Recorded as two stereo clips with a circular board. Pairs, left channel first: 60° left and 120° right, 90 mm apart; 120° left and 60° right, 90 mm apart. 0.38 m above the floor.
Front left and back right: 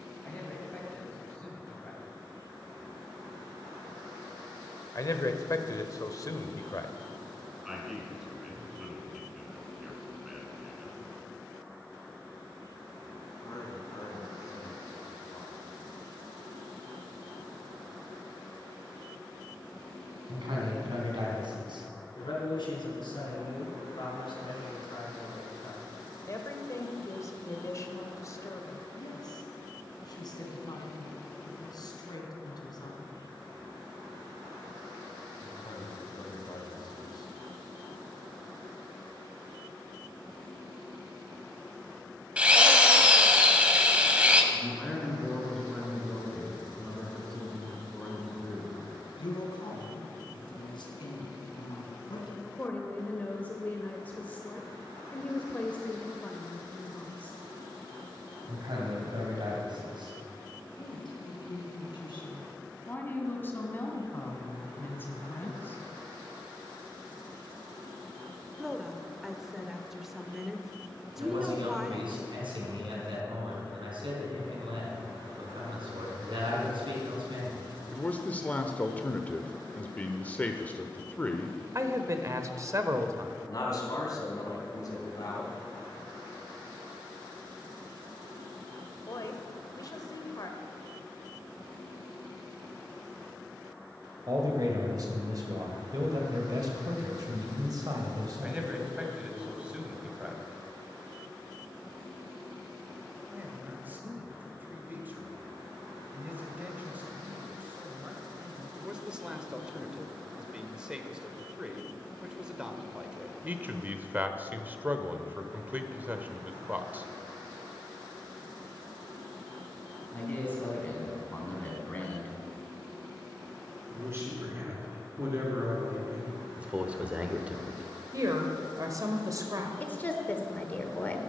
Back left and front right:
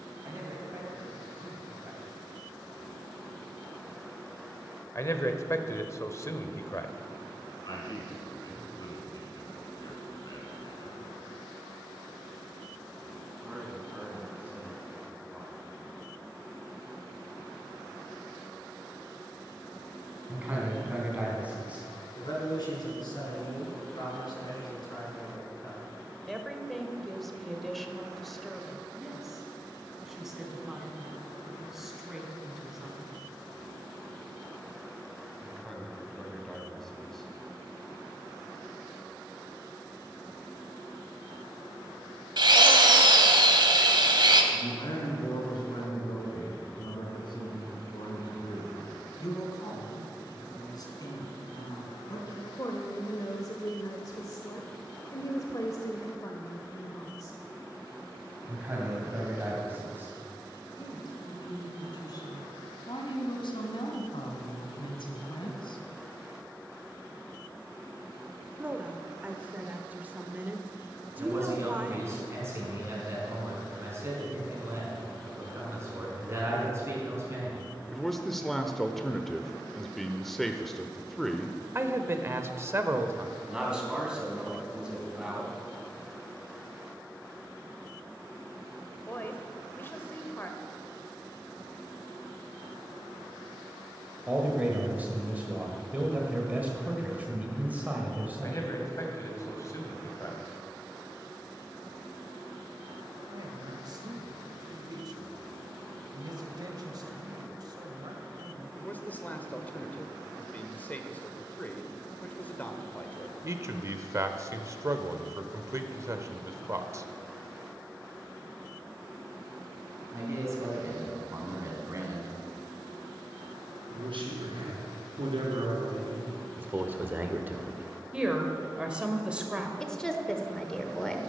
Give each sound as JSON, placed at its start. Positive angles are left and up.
{"t": 0.2, "sound": "a man speaking", "azimuth_deg": 0, "distance_m": 2.5}
{"t": 5.0, "sound": "a man speaking", "azimuth_deg": 85, "distance_m": 1.1}
{"t": 7.6, "sound": "a man speaking", "azimuth_deg": 155, "distance_m": 3.5}
{"t": 13.4, "sound": "a man speaking", "azimuth_deg": 10, "distance_m": 5.0}
{"t": 20.3, "sound": "a man speaking", "azimuth_deg": -130, "distance_m": 3.5}
{"t": 22.2, "sound": "a man speaking", "azimuth_deg": 90, "distance_m": 4.5}
{"t": 26.3, "sound": "a woman speaking", "azimuth_deg": 35, "distance_m": 1.6}
{"t": 28.9, "sound": "a woman speaking", "azimuth_deg": 25, "distance_m": 3.0}
{"t": 35.4, "sound": "a man speaking", "azimuth_deg": 35, "distance_m": 2.5}
{"t": 42.4, "sound": "a drill", "azimuth_deg": -45, "distance_m": 1.6}
{"t": 44.5, "sound": "a man speaking", "azimuth_deg": 145, "distance_m": 4.0}
{"t": 49.2, "sound": "a man speaking", "azimuth_deg": 85, "distance_m": 3.5}
{"t": 52.4, "sound": "a woman speaking", "azimuth_deg": 125, "distance_m": 1.1}
{"t": 58.5, "sound": "a man speaking", "azimuth_deg": -120, "distance_m": 2.5}
{"t": 60.8, "sound": "a woman speaking", "azimuth_deg": 85, "distance_m": 4.5}
{"t": 62.9, "sound": "a woman speaking", "azimuth_deg": 125, "distance_m": 2.5}
{"t": 68.6, "sound": "a woman speaking", "azimuth_deg": -40, "distance_m": 0.9}
{"t": 71.2, "sound": "a man speaking", "azimuth_deg": -115, "distance_m": 5.0}
{"t": 77.9, "sound": "a man speaking", "azimuth_deg": 40, "distance_m": 0.9}
{"t": 81.8, "sound": "a man speaking", "azimuth_deg": -100, "distance_m": 1.0}
{"t": 83.5, "sound": "a man speaking", "azimuth_deg": 20, "distance_m": 3.5}
{"t": 89.1, "sound": "a woman speaking", "azimuth_deg": 70, "distance_m": 1.6}
{"t": 94.3, "sound": "a man speaking", "azimuth_deg": -125, "distance_m": 1.8}
{"t": 98.4, "sound": "a man speaking", "azimuth_deg": 165, "distance_m": 2.5}
{"t": 103.3, "sound": "a man speaking", "azimuth_deg": -55, "distance_m": 2.5}
{"t": 108.7, "sound": "a man speaking", "azimuth_deg": 170, "distance_m": 1.4}
{"t": 113.4, "sound": "a man speaking", "azimuth_deg": -70, "distance_m": 1.0}
{"t": 120.1, "sound": "a man speaking", "azimuth_deg": -5, "distance_m": 3.5}
{"t": 123.9, "sound": "a man speaking", "azimuth_deg": -60, "distance_m": 4.5}
{"t": 126.6, "sound": "a man speaking", "azimuth_deg": -75, "distance_m": 1.3}
{"t": 128.1, "sound": "a woman speaking", "azimuth_deg": -130, "distance_m": 1.9}
{"t": 129.8, "sound": "a woman speaking", "azimuth_deg": 55, "distance_m": 1.2}